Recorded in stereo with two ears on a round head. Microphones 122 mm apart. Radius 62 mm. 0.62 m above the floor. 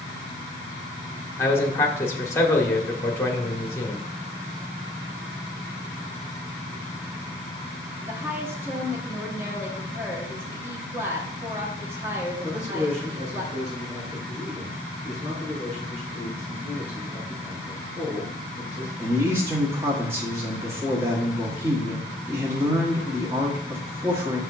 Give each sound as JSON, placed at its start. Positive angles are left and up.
{"t": 1.4, "sound": "a man speaking", "side_deg": 20, "distance_m": 1.2}
{"t": 8.1, "sound": "a woman speaking", "side_deg": -15, "distance_m": 1.3}
{"t": 12.4, "sound": "a man speaking", "side_deg": -15, "distance_m": 4.0}
{"t": 19.0, "sound": "a man speaking", "side_deg": -15, "distance_m": 1.2}